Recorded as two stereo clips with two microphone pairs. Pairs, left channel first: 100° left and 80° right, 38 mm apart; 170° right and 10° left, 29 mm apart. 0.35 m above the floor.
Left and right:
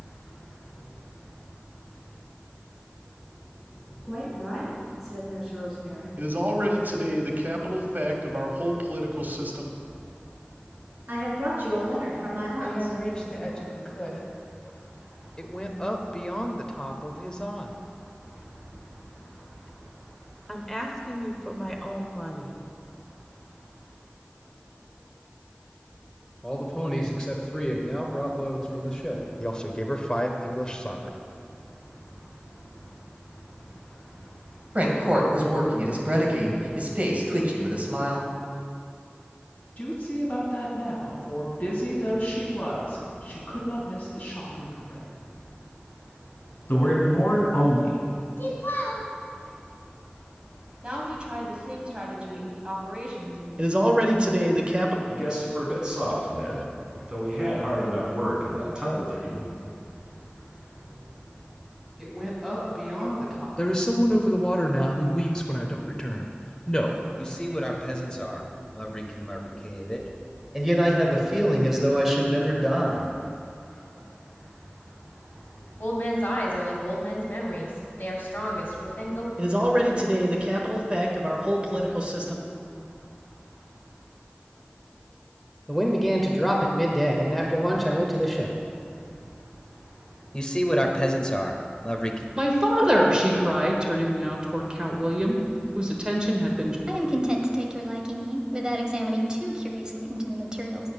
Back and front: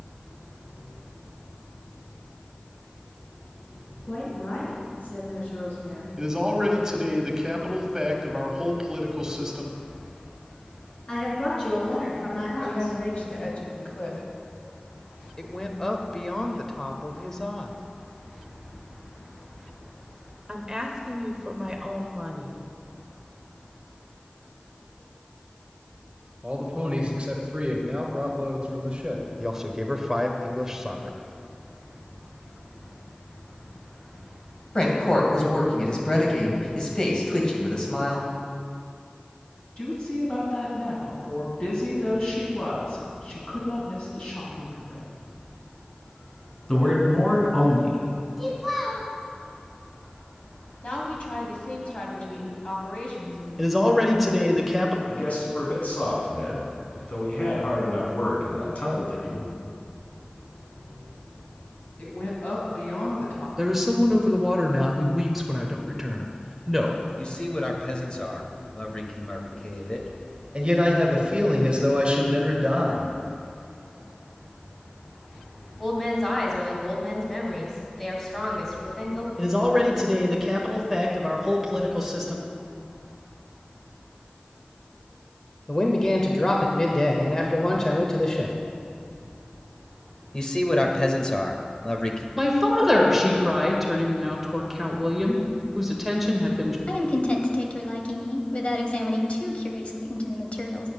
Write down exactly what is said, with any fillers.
Quite right, said Nurse Rosemary. It is already today the capital fact of our whole political system. I have brought you a letter from my house. He had reached the edge of the cliff. It went up beyond the top of his eye. I'm asking you for my own money. All the ponies except three have now brought loads from the ship. He also gave her five English sovereigns. Frank Cork was working at his bread again, his face twitching with a smile. Do you see about that now? For busy though she was, she could not miss the shopping parade. The word "more" only. Deep wow. Now we try the same strategy with operations. It is already today the capital. I guess we're a bit soft now, though we had hard enough work in that tunnel dream. It went up beyond the top. There is someone over the water now who weeps when I don't return. No. You see what our peasants are, Ulriki Marvikevich. And yet I have a feeling as though I should never die. Old men's eyes are like old men's memories. They are strongest when things open. It is already today the capital fact of our whole political system. The wind began to drop at midday, and after lunch I went to the ship. You see what our peasants are, Ulriki. My father, she cried, turning now toward Count William, whose attention had been... I am content to take your liking, without examining too curiously into the materials.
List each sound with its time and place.
4.0 s a woman speaking: 165° right, 4 m
6.2 s a man speaking: 60° right, 1.6 m
11.1 s a woman speaking: 115° right, 4 m
12.6 s a woman speaking: 160° left, 2 m
15.4 s a woman speaking: 140° left, 0.9 m
20.5 s a woman speaking: 45° left, 0.9 m
26.4 s a man speaking: 30° left, 1.2 m
29.4 s a man speaking: 70° left, 0.9 m
34.8 s a woman speaking: 120° right, 2 m
39.8 s a woman speaking: 150° left, 3 m
46.7 s a man speaking: 125° left, 3 m
48.4 s a child speaking: 105° left, 1.9 m
50.8 s a woman speaking: 140° right, 2.5 m
53.6 s a man speaking: 80° right, 1.3 m
55.1 s a man speaking: 145° right, 3 m
62.0 s a woman speaking: 170° right, 2.5 m
63.6 s a woman speaking: 85° left, 0.9 m
67.2 s a man speaking: 160° left, 1.4 m
70.5 s a man speaking: 5° right, 1.8 m
75.8 s a woman speaking: 110° left, 2.5 m
79.4 s a man speaking: 80° right, 1.4 m
85.7 s a man speaking: 170° right, 0.9 m
90.3 s a man speaking: 150° left, 1.0 m
92.4 s a woman speaking: 70° right, 1.4 m
96.9 s a woman speaking: 145° right, 1.4 m